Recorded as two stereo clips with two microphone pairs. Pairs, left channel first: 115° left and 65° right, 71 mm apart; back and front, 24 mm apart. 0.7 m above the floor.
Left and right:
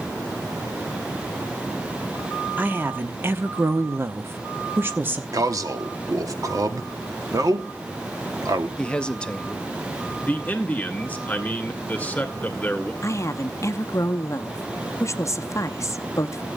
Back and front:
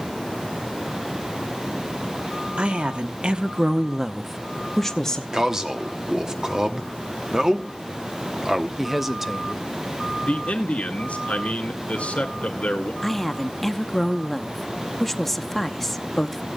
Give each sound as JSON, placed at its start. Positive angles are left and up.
{"t": 2.6, "sound": "a woman speaking", "azimuth_deg": -5, "distance_m": 1.3}
{"t": 5.3, "sound": "a man speaking", "azimuth_deg": -55, "distance_m": 1.2}
{"t": 8.8, "sound": "a man speaking", "azimuth_deg": 65, "distance_m": 0.6}
{"t": 10.2, "sound": "a man speaking", "azimuth_deg": -175, "distance_m": 2.5}
{"t": 13.0, "sound": "a woman speaking", "azimuth_deg": 105, "distance_m": 0.6}